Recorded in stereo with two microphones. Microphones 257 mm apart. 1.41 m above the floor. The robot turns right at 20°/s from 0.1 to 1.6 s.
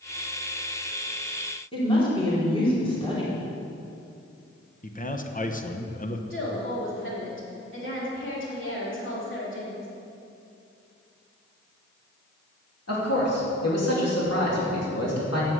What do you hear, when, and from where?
1.7 s a woman speaking: 20° left (ahead or behind), 4.5 m
4.8 s a man speaking: 30° left (ahead or behind), 0.9 m
6.3 s a woman speaking: 50° left (ahead or behind), 3.5 m
12.9 s a man speaking: 75° left (ahead or behind), 3 m